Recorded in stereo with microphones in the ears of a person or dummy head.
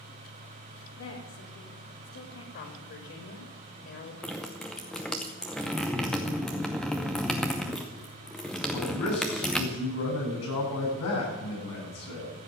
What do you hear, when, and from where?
1.0 s a woman speaking: 70° left (ahead or behind), 4.5 m
2.5 s a woman speaking: 70° left (ahead or behind), 5 m
4.2 s dripping: centre (ahead or behind), 0.9 m
8.7 s a man speaking: 60° left (ahead or behind), 9 m